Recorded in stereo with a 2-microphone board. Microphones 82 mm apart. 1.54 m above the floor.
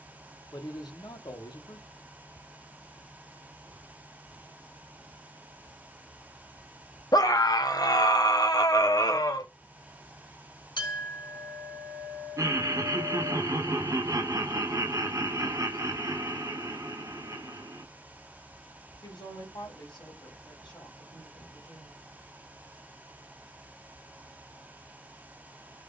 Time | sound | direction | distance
0.5 | a man speaking | 55° left (ahead or behind) | 0.7 m
7.1 | a scream | 50° left (ahead or behind) | 0.7 m
10.8 | a clink | 65° left (ahead or behind) | 2 m
12.4 | laughter | 40° right (ahead or behind) | 0.8 m
19.0 | a woman speaking | 70° left (ahead or behind) | 1.6 m